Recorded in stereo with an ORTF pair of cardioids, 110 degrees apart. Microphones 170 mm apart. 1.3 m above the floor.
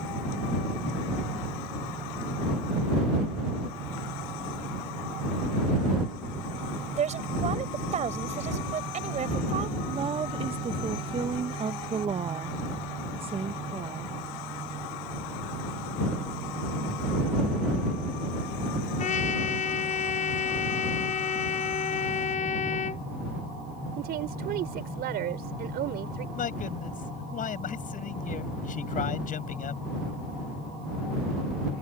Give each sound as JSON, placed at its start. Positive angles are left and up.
{"t": 7.0, "sound": "a woman speaking", "azimuth_deg": -40}
{"t": 9.9, "sound": "a woman speaking", "azimuth_deg": -35}
{"t": 19.0, "sound": "a trumpet", "azimuth_deg": 45}
{"t": 24.0, "sound": "a woman speaking", "azimuth_deg": -70}
{"t": 26.4, "sound": "a man speaking", "azimuth_deg": 50}